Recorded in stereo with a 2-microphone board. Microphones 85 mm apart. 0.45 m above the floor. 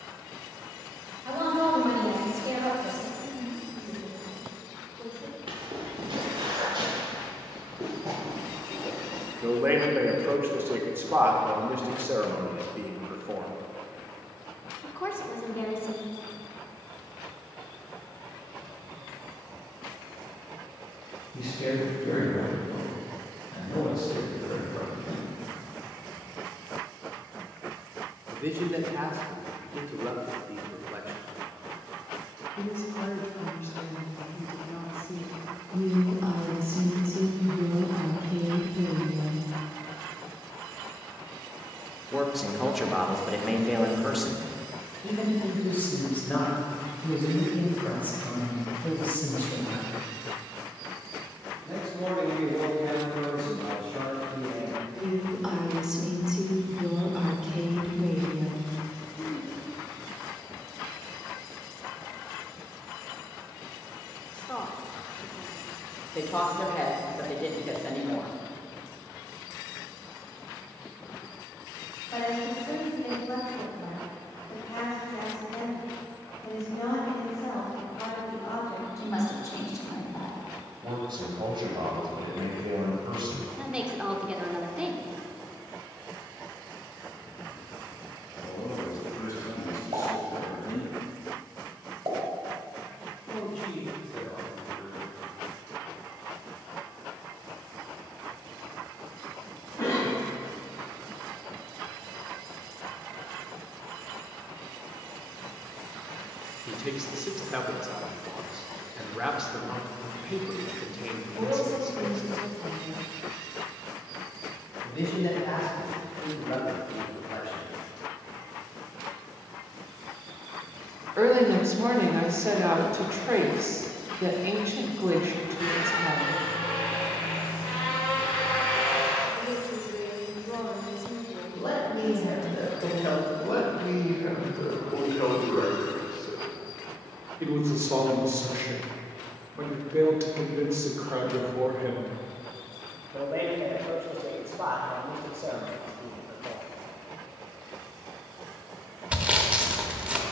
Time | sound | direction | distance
1.2 | a woman speaking | 40° right (ahead or behind) | 2 m
3.2 | a woman speaking | 10° right (ahead or behind) | 1.7 m
5.5 | footsteps | 75° right (ahead or behind) | 2.5 m
9.4 | a man speaking | 25° right (ahead or behind) | 0.9 m
14.8 | a woman speaking | 25° left (ahead or behind) | 0.9 m
21.3 | a man speaking | 55° left (ahead or behind) | 2.0 m
28.3 | a man speaking | 25° right (ahead or behind) | 0.8 m
32.6 | a woman speaking | 25° left (ahead or behind) | 0.9 m
35.7 | a woman speaking | 25° right (ahead or behind) | 0.8 m
42.1 | a man speaking | centre (ahead or behind) | 0.8 m
45.0 | a man speaking | 20° left (ahead or behind) | 1.8 m
51.6 | a man speaking | 5° right (ahead or behind) | 2.5 m
54.9 | a woman speaking | 5° right (ahead or behind) | 1.1 m
59.2 | throat clearing | 35° left (ahead or behind) | 0.6 m
64.3 | a woman speaking | 15° left (ahead or behind) | 0.8 m
66.2 | a woman speaking | 25° left (ahead or behind) | 0.9 m
72.1 | a woman speaking | 40° left (ahead or behind) | 1.9 m
79.0 | a woman speaking | 40° left (ahead or behind) | 1.6 m
80.8 | a man speaking | 60° right (ahead or behind) | 1.8 m
83.6 | a woman speaking | 10° right (ahead or behind) | 0.7 m
88.4 | a man speaking | 45° left (ahead or behind) | 2.5 m
89.9 | a pop | 70° right (ahead or behind) | 1.8 m
93.3 | a man speaking | 15° left (ahead or behind) | 1.2 m
99.8 | a cough | 35° left (ahead or behind) | 3 m
106.7 | a man speaking | 10° right (ahead or behind) | 0.9 m
111.4 | a woman speaking | 40° right (ahead or behind) | 1.7 m
114.8 | a man speaking | 50° left (ahead or behind) | 2.5 m
121.2 | a woman speaking | 30° right (ahead or behind) | 0.8 m
125.4 | a squeak | 70° left (ahead or behind) | 2.5 m
129.3 | a woman speaking | 35° left (ahead or behind) | 1.2 m
131.5 | a man speaking | 55° left (ahead or behind) | 1.5 m
133.3 | a man speaking | 50° left (ahead or behind) | 1.5 m
137.4 | a man speaking | 30° right (ahead or behind) | 1.1 m
143.1 | a man speaking | 30° right (ahead or behind) | 1.2 m
149.1 | sawing | 15° right (ahead or behind) | 0.8 m